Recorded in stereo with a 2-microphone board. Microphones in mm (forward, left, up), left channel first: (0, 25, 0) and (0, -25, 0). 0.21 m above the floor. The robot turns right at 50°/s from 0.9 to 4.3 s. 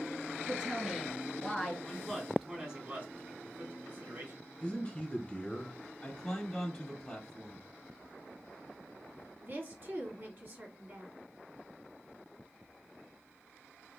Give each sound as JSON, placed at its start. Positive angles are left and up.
{"t": 0.5, "sound": "a woman speaking", "azimuth_deg": -15, "distance_m": 2.5}
{"t": 1.9, "sound": "a man speaking", "azimuth_deg": 160, "distance_m": 1.8}
{"t": 4.6, "sound": "a man speaking", "side_deg": 15, "distance_m": 2.0}
{"t": 6.0, "sound": "a man speaking", "side_deg": 10, "distance_m": 1.0}
{"t": 9.4, "sound": "a woman speaking", "side_deg": -45, "distance_m": 1.8}